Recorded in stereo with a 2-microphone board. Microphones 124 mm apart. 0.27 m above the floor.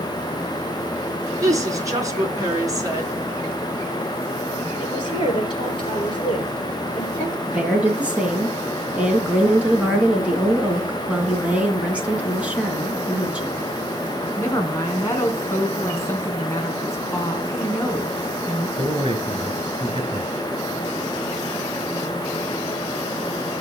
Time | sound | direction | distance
1.4 | a woman speaking | 25° right (ahead or behind) | 3 m
4.8 | a woman speaking | 40° left (ahead or behind) | 6 m
7.5 | a woman speaking | 10° right (ahead or behind) | 3.5 m
14.4 | a woman speaking | 20° left (ahead or behind) | 3 m
18.8 | a man speaking | 45° right (ahead or behind) | 3 m